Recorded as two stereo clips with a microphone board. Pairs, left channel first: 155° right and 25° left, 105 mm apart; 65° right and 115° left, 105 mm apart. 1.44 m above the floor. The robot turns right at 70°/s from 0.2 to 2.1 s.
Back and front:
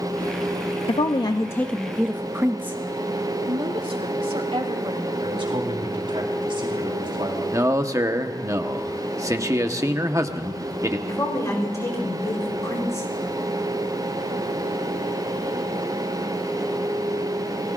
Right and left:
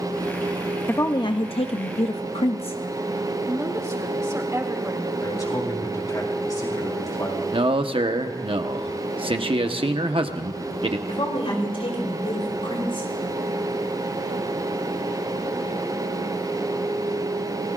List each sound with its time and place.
0.9 s a woman speaking: 135° right, 0.6 m; by 2.8 s 50° right, 0.6 m
3.5 s a woman speaking: 55° left, 2.5 m
5.2 s a man speaking: 15° right, 4 m
7.5 s a man speaking: 80° left, 1.1 m
11.1 s a woman speaking: 100° right, 4 m